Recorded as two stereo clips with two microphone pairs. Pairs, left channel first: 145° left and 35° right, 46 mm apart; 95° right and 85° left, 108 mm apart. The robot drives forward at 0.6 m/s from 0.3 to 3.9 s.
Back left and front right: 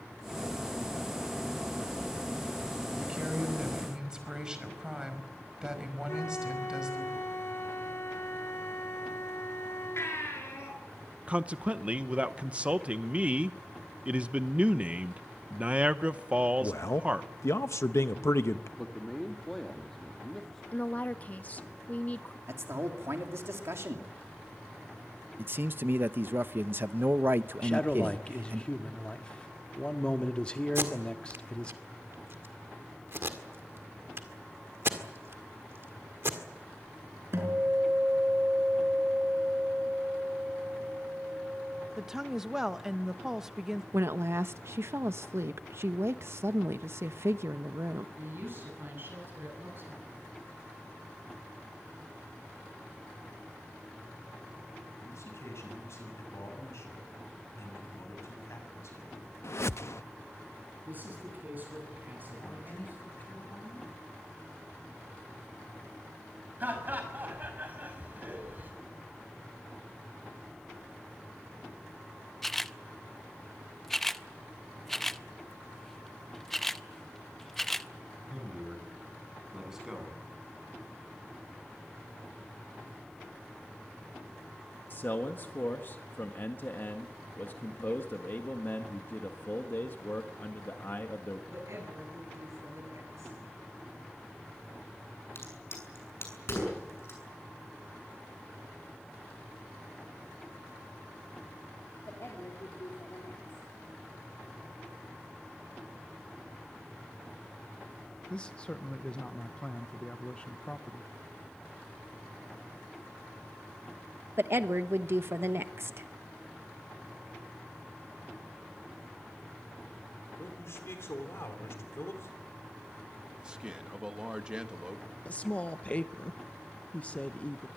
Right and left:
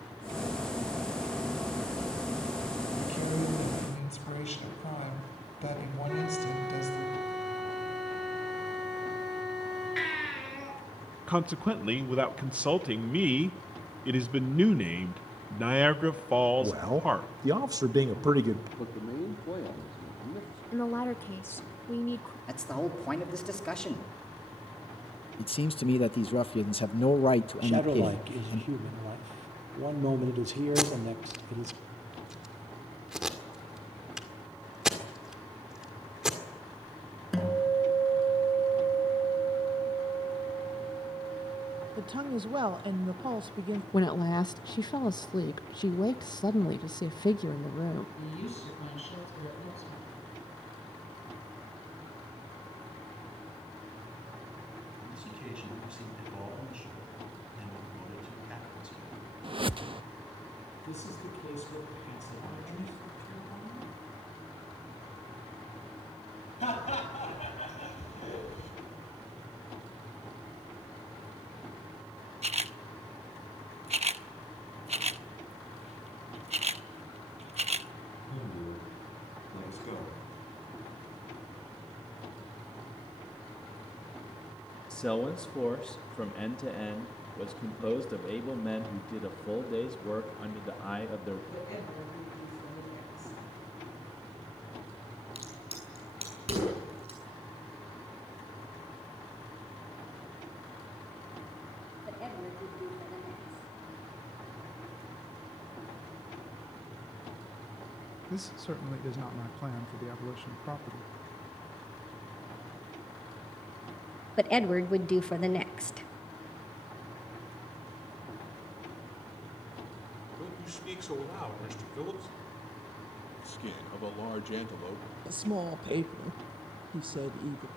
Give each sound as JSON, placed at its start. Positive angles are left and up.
{"t": 3.0, "sound": "a woman speaking", "azimuth_deg": -105, "distance_m": 5.0}
{"t": 6.1, "sound": "a flute", "azimuth_deg": 170, "distance_m": 3.0}
{"t": 10.0, "sound": "a baby crying", "azimuth_deg": 175, "distance_m": 5.0}
{"t": 11.3, "sound": "a man speaking", "azimuth_deg": 10, "distance_m": 0.7}
{"t": 16.6, "sound": "a man speaking", "azimuth_deg": 140, "distance_m": 0.7}
{"t": 18.8, "sound": "a man speaking", "azimuth_deg": -135, "distance_m": 1.5}
{"t": 20.7, "sound": "a woman speaking", "azimuth_deg": -165, "distance_m": 1.4}
{"t": 22.5, "sound": "a man speaking", "azimuth_deg": -15, "distance_m": 2.5}
{"t": 25.4, "sound": "a man speaking", "azimuth_deg": -70, "distance_m": 0.6}
{"t": 27.6, "sound": "a man speaking", "azimuth_deg": 75, "distance_m": 1.5}
{"t": 30.8, "sound": "tape being pulled", "azimuth_deg": -5, "distance_m": 2.0}
{"t": 37.3, "sound": "a guitar", "azimuth_deg": -10, "distance_m": 5.0}
{"t": 42.0, "sound": "a woman speaking", "azimuth_deg": 45, "distance_m": 0.9}
{"t": 43.9, "sound": "a woman speaking", "azimuth_deg": -50, "distance_m": 0.9}
{"t": 48.2, "sound": "a woman speaking", "azimuth_deg": -75, "distance_m": 9.0}
{"t": 55.0, "sound": "a man speaking", "azimuth_deg": 165, "distance_m": 7.5}
{"t": 59.4, "sound": "a whoosh", "azimuth_deg": 125, "distance_m": 0.5}
{"t": 60.9, "sound": "a man speaking", "azimuth_deg": -85, "distance_m": 9.0}
{"t": 62.4, "sound": "a woman speaking", "azimuth_deg": -165, "distance_m": 6.5}
{"t": 66.6, "sound": "laughter", "azimuth_deg": -85, "distance_m": 6.0}
{"t": 72.4, "sound": "a camera shutter", "azimuth_deg": 60, "distance_m": 0.6}
{"t": 78.3, "sound": "a man speaking", "azimuth_deg": -115, "distance_m": 7.5}
{"t": 84.9, "sound": "a man speaking", "azimuth_deg": 180, "distance_m": 1.6}
{"t": 91.5, "sound": "a woman speaking", "azimuth_deg": -40, "distance_m": 9.5}
{"t": 95.3, "sound": "a crack", "azimuth_deg": 110, "distance_m": 7.5}
{"t": 102.1, "sound": "a woman speaking", "azimuth_deg": 170, "distance_m": 3.0}
{"t": 108.3, "sound": "a man speaking", "azimuth_deg": 175, "distance_m": 0.8}
{"t": 114.4, "sound": "a woman speaking", "azimuth_deg": -15, "distance_m": 0.9}
{"t": 120.4, "sound": "a man speaking", "azimuth_deg": 170, "distance_m": 3.5}
{"t": 123.4, "sound": "a man speaking", "azimuth_deg": -105, "distance_m": 1.3}
{"t": 125.2, "sound": "a woman speaking", "azimuth_deg": 95, "distance_m": 0.7}